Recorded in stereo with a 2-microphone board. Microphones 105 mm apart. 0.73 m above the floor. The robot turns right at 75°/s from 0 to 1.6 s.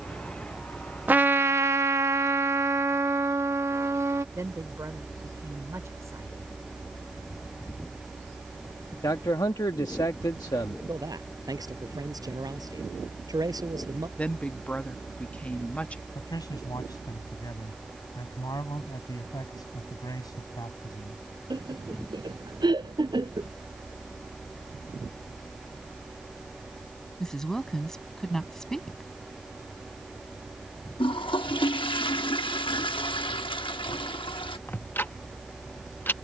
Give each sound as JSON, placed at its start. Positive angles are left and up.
{"t": 1.1, "sound": "a trumpet", "side_deg": -15}
{"t": 4.3, "sound": "a woman speaking", "side_deg": -30}
{"t": 9.0, "sound": "a man speaking", "side_deg": 35}
{"t": 10.9, "sound": "a man speaking", "side_deg": -35}
{"t": 14.2, "sound": "a woman speaking", "side_deg": 10}
{"t": 16.1, "sound": "a man speaking", "side_deg": 40}
{"t": 21.5, "sound": "laughter", "side_deg": -45}
{"t": 27.2, "sound": "a woman speaking", "side_deg": 5}
{"t": 31.0, "sound": "a toilet flushing", "side_deg": 55}
{"t": 34.7, "sound": "ticking", "side_deg": 20}